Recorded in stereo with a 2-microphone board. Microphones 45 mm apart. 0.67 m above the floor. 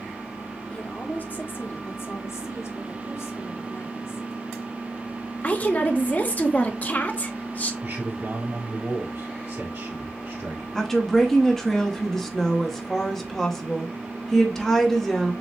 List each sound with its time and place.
0.7 s a woman speaking: 25° left (ahead or behind), 1.2 m; by 4.3 s 65° left (ahead or behind), 1.9 m
5.4 s a woman speaking: 35° left (ahead or behind), 0.9 m
7.8 s a man speaking: 60° right (ahead or behind), 3.5 m
10.8 s a woman speaking: 10° left (ahead or behind), 1.0 m